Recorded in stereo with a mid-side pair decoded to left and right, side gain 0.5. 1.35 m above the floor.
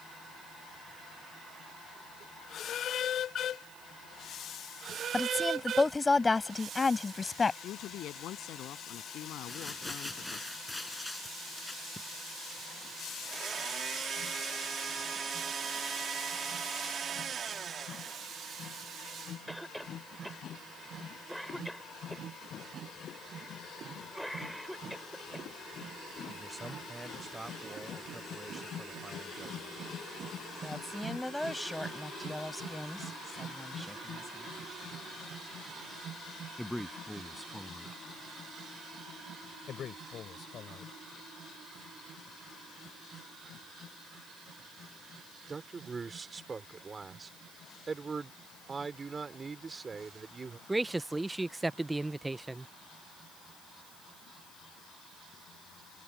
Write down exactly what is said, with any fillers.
But it seemed that both his audacity and his respect Rouletabille had once set off on a three-mile walk down to the... Either some plan to stop war or preparation for the final judgment. That's the end of those short-necked yellow skins, said one, shaking his head. A brief pause followed. A brief pause followed. Doctor Bruce spoke at last. Edward, I do not need to say that you... Graciously, she accepted the invitation.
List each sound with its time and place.
5.1 s a woman speaking: 10° left; by 7.5 s 25° left
7.6 s a woman speaking: 65° left
9.5 s crumpling: 5° left
13.2 s a blender: 50° right
19.5 s a cough: straight ahead
26.3 s a man speaking: 20° right
30.6 s a woman speaking: straight ahead
36.6 s a man speaking: straight ahead
39.7 s a man speaking: 50° left
45.5 s a man speaking: 35° right
50.7 s a man speaking: 15° right